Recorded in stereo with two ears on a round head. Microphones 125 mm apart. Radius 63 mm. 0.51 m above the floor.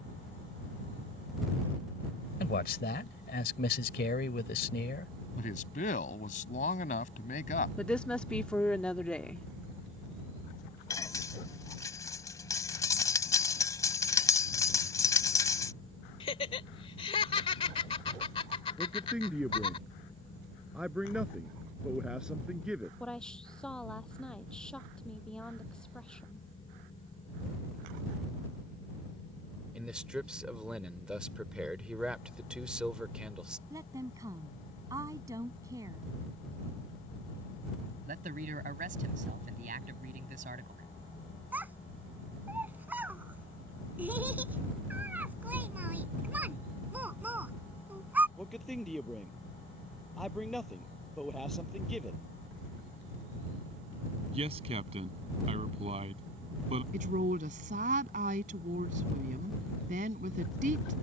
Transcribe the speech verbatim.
"And what's that?" asked Missus Carey with a sneer. "But his bill was long enough to make up." "But this must be for another day." "What good thing do you bring?" "I bring nothing, but who has something, give it." "What I saw last night shocked me beyond expression." In the strips of linen thus prepared, he wrapped the two silver candlesticks. "Let them come. I don't care." Let the reader arrest himself in the act of reading this article. That's great, Molly. Come on, more, more. "What good thing do you bring?" "I bring nothing, but who has something, give it." "Yes, Captain," I replied, but... It rolled a sad eye towards William, then with a deep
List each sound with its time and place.
2.4 s a man speaking: 70° left (ahead or behind)
5.4 s a man speaking: 60° left (ahead or behind)
7.8 s a woman speaking: 5° left (ahead or behind)
10.9 s cutlery clinking: 25° left (ahead or behind)
16.2 s laughter: 40° left (ahead or behind)
18.8 s a man speaking: 5° right (ahead or behind)
23.0 s a woman speaking: 5° left (ahead or behind)
29.7 s a man speaking: 5° right (ahead or behind)
33.7 s a woman speaking: 25° right (ahead or behind)
38.1 s a man speaking: 60° right (ahead or behind)
41.5 s a child speaking: 15° right (ahead or behind)
48.4 s a man speaking: centre (ahead or behind)
54.3 s a man speaking: 45° right (ahead or behind)
56.9 s a woman speaking: 60° right (ahead or behind)